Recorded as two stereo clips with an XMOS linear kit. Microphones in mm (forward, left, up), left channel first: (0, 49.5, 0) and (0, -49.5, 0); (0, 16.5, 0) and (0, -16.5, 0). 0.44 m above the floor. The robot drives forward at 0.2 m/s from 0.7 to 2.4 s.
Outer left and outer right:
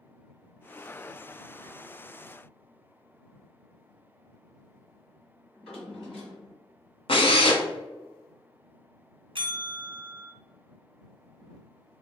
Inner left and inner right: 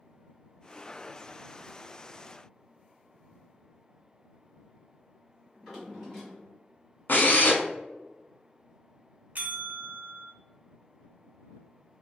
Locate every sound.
5.5 s a drawer: 5° left (ahead or behind), 1.8 m
7.1 s a drill: 65° left (ahead or behind), 0.7 m
9.3 s a bell: 60° right (ahead or behind), 0.6 m